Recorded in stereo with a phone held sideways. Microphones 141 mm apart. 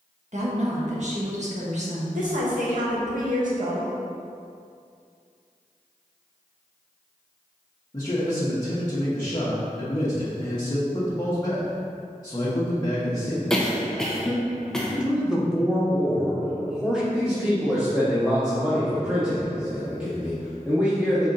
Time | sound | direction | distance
0.3 | a woman speaking | 55° right (ahead or behind) | 1.5 m
2.1 | a woman speaking | 65° right (ahead or behind) | 1.7 m
7.9 | a man speaking | 30° left (ahead or behind) | 1.2 m
13.5 | a cough | 5° left (ahead or behind) | 0.9 m
15.0 | a man speaking | 5° right (ahead or behind) | 1.5 m
17.1 | a man speaking | 10° right (ahead or behind) | 1.2 m